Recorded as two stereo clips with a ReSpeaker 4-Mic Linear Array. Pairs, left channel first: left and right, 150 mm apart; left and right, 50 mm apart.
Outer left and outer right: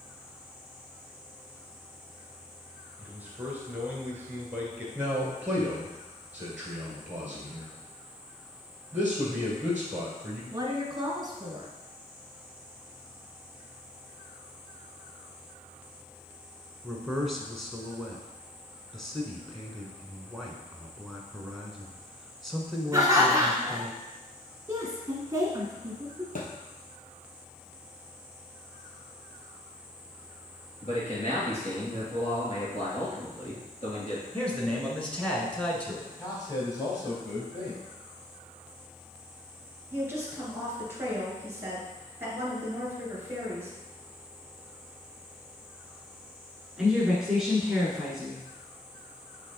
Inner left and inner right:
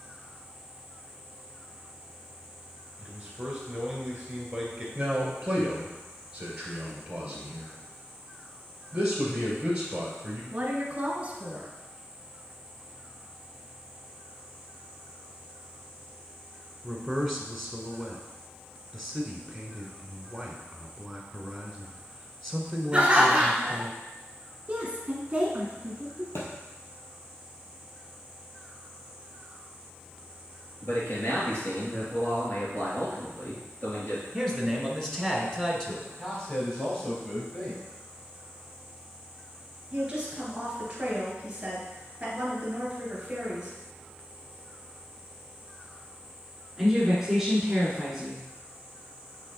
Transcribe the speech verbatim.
It was first knowingly seen by Galen. Now, Plato, said Trion, pausing here. This would be a good spot for you. What are your claws for? Reverse of the silhouette. A city painted in white on a black horizon. Something like that. Yes, I say on But it can now be seen that the law may apply ultimately, filling just. Here's the name on this tag tied to it. Cowshead is also a good thing. You had just come off the trail, he said, at one of the North River ferries. And your vexation terrifies you.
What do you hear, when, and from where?
3.0 s a man speaking: 10° right (ahead or behind), 2 m
5.0 s a man speaking: 10° right (ahead or behind), 2.5 m
10.5 s a woman speaking: 30° right (ahead or behind), 1.2 m
16.8 s a man speaking: centre (ahead or behind), 1.1 m
22.9 s laughter: 25° right (ahead or behind), 1.5 m
24.7 s a woman speaking: 25° right (ahead or behind), 1.4 m
26.4 s a thud: 65° left (ahead or behind), 1.9 m
30.8 s a man speaking: 45° left (ahead or behind), 3 m
34.3 s a man speaking: 10° left (ahead or behind), 1.5 m
36.2 s a man speaking: 25° left (ahead or behind), 3 m
39.9 s a woman speaking: 15° right (ahead or behind), 2.5 m
46.8 s a woman speaking: 5° right (ahead or behind), 1.3 m